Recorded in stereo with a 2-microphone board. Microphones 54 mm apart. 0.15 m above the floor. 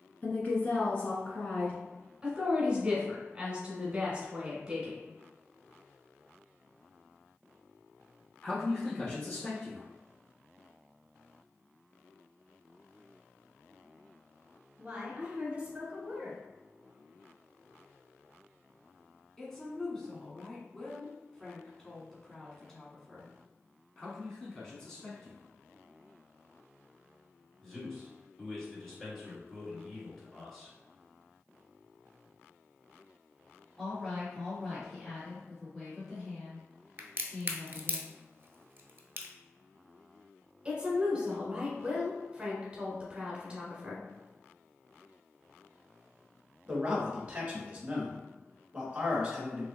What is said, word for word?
And the gazelles all cried, "Authorities differ as to the best way of digging." How can you think I should suspect you? Why, I hardly spoke a word. It's a moose, all right, Will, Frank told the crowd photographer. How can you think I should suspect you? Zeus, who is the dispenser of good and evil to us. All right, all right, he added with a wave of the hand, seeing that again. It's a moose, all right, Will, Frank told the proud photographer. The route of the detachment is known, while ours having been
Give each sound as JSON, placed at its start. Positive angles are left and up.
{"t": 0.2, "sound": "a woman speaking", "side_deg": 30, "distance_m": 1.3}
{"t": 2.2, "sound": "a woman speaking", "side_deg": -20, "distance_m": 1.3}
{"t": 8.4, "sound": "a man speaking", "side_deg": 40, "distance_m": 1.6}
{"t": 14.8, "sound": "a woman speaking", "side_deg": -30, "distance_m": 1.4}
{"t": 19.4, "sound": "a woman speaking", "side_deg": 5, "distance_m": 1.2}
{"t": 24.0, "sound": "a man speaking", "side_deg": 10, "distance_m": 1.2}
{"t": 27.6, "sound": "a man speaking", "side_deg": 5, "distance_m": 1.9}
{"t": 33.8, "sound": "a woman speaking", "side_deg": 0, "distance_m": 1.8}
{"t": 37.0, "sound": "a crack", "side_deg": -50, "distance_m": 0.6}
{"t": 40.6, "sound": "a woman speaking", "side_deg": -20, "distance_m": 1.2}
{"t": 46.7, "sound": "a man speaking", "side_deg": -25, "distance_m": 1.3}